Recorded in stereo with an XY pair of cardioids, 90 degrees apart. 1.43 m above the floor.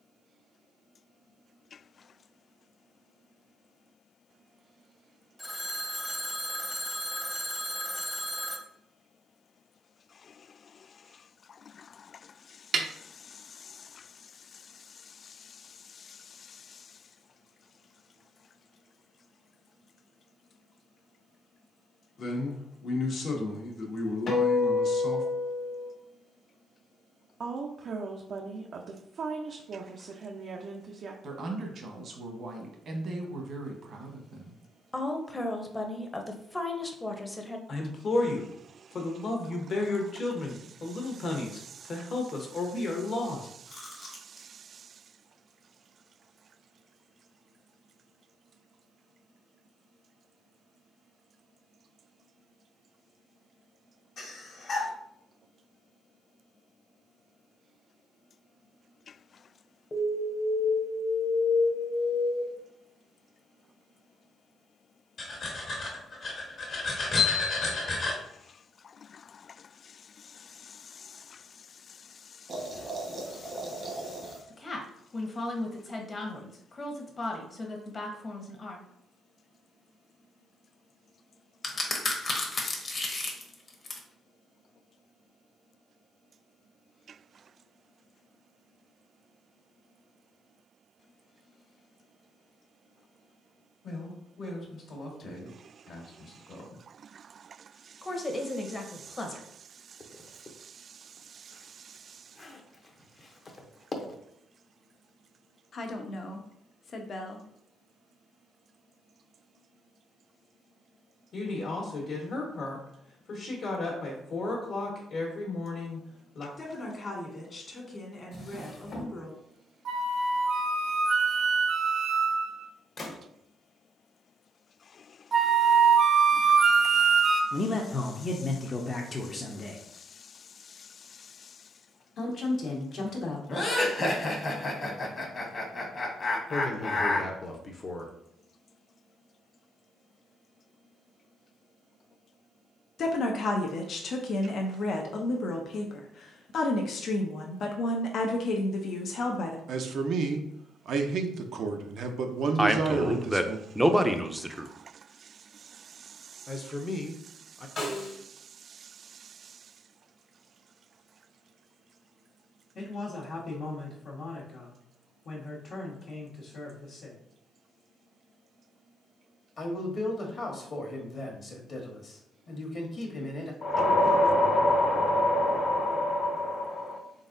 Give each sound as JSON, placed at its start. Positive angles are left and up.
{"t": 5.4, "sound": "a phone ringing", "azimuth_deg": 15, "distance_m": 0.8}
{"t": 12.7, "sound": "a snare drum", "azimuth_deg": -60, "distance_m": 0.6}
{"t": 22.2, "sound": "a man speaking", "azimuth_deg": 65, "distance_m": 1.1}
{"t": 24.3, "sound": "a guitar", "azimuth_deg": 70, "distance_m": 1.5}
{"t": 27.4, "sound": "a woman speaking", "azimuth_deg": -60, "distance_m": 0.5}
{"t": 31.2, "sound": "a woman speaking", "azimuth_deg": -55, "distance_m": 1.0}
{"t": 34.9, "sound": "a woman speaking", "azimuth_deg": 15, "distance_m": 0.7}
{"t": 37.7, "sound": "a man speaking", "azimuth_deg": 55, "distance_m": 1.1}
{"t": 43.7, "sound": "chewing", "azimuth_deg": 50, "distance_m": 1.5}
{"t": 54.2, "sound": "breathing", "azimuth_deg": 65, "distance_m": 1.2}
{"t": 59.9, "sound": "an alarm", "azimuth_deg": 30, "distance_m": 0.9}
{"t": 65.2, "sound": "breathing", "azimuth_deg": 60, "distance_m": 1.4}
{"t": 67.2, "sound": "a chime", "azimuth_deg": 55, "distance_m": 1.1}
{"t": 72.5, "sound": "boiling", "azimuth_deg": -50, "distance_m": 0.9}
{"t": 74.5, "sound": "a woman speaking", "azimuth_deg": 40, "distance_m": 1.0}
{"t": 81.6, "sound": "a crack", "azimuth_deg": 40, "distance_m": 1.0}
{"t": 93.8, "sound": "a man speaking", "azimuth_deg": 65, "distance_m": 1.5}
{"t": 98.0, "sound": "a woman speaking", "azimuth_deg": 30, "distance_m": 0.9}
{"t": 100.0, "sound": "a zipper", "azimuth_deg": 35, "distance_m": 0.7}
{"t": 105.7, "sound": "a woman speaking", "azimuth_deg": 50, "distance_m": 0.8}
{"t": 111.3, "sound": "a woman speaking", "azimuth_deg": 65, "distance_m": 1.4}
{"t": 116.6, "sound": "a woman speaking", "azimuth_deg": 50, "distance_m": 1.5}
{"t": 118.3, "sound": "a drawer", "azimuth_deg": 60, "distance_m": 1.5}
{"t": 119.8, "sound": "a flute", "azimuth_deg": -70, "distance_m": 0.5}
{"t": 123.0, "sound": "a gunshot", "azimuth_deg": 50, "distance_m": 1.0}
{"t": 125.3, "sound": "a flute", "azimuth_deg": -45, "distance_m": 0.5}
{"t": 127.5, "sound": "a man speaking", "azimuth_deg": 35, "distance_m": 0.6}
{"t": 132.2, "sound": "a woman speaking", "azimuth_deg": 70, "distance_m": 1.3}
{"t": 133.5, "sound": "laughter", "azimuth_deg": 45, "distance_m": 1.4}
{"t": 136.5, "sound": "a man speaking", "azimuth_deg": 40, "distance_m": 0.8}
{"t": 143.0, "sound": "a woman speaking", "azimuth_deg": 65, "distance_m": 0.6}
{"t": 149.7, "sound": "a man speaking", "azimuth_deg": -70, "distance_m": 0.5}
{"t": 152.6, "sound": "a man speaking", "azimuth_deg": -5, "distance_m": 0.5}
{"t": 156.5, "sound": "a man speaking", "azimuth_deg": 30, "distance_m": 0.7}
{"t": 157.8, "sound": "a snare drum", "azimuth_deg": 60, "distance_m": 1.7}
{"t": 162.8, "sound": "a man speaking", "azimuth_deg": 65, "distance_m": 1.2}
{"t": 169.6, "sound": "a man speaking", "azimuth_deg": 50, "distance_m": 1.3}
{"t": 173.6, "sound": "a whoosh", "azimuth_deg": 50, "distance_m": 1.5}